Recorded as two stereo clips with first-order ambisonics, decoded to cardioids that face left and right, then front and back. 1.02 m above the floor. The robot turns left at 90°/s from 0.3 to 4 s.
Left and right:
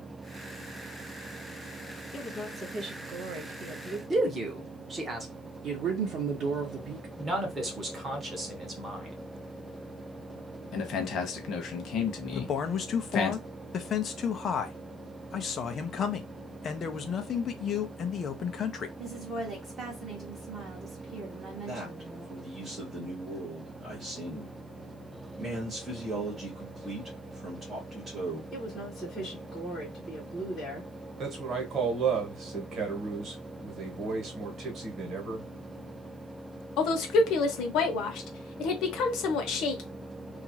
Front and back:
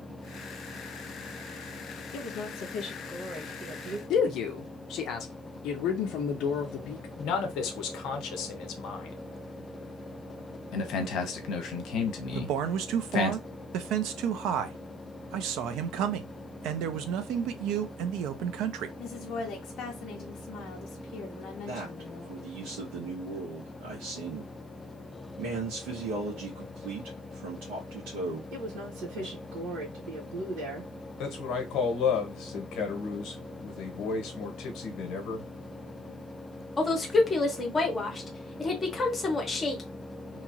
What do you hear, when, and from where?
2.1 s a woman speaking: 25° left, 0.8 m; by 4.0 s 145° right, 0.8 m
4.1 s a man speaking: 25° right, 0.7 m
5.6 s a man speaking: 45° right, 0.7 m
7.2 s a man speaking: 25° right, 0.8 m
10.7 s a man speaking: 40° left, 0.8 m
12.3 s a man speaking: 150° left, 0.5 m
19.0 s a woman speaking: 35° right, 0.8 m
21.7 s a man speaking: 170° right, 1.3 m
28.5 s a woman speaking: 175° left, 1.3 m
31.2 s a man speaking: 40° right, 1.1 m
36.8 s a woman speaking: 70° left, 0.8 m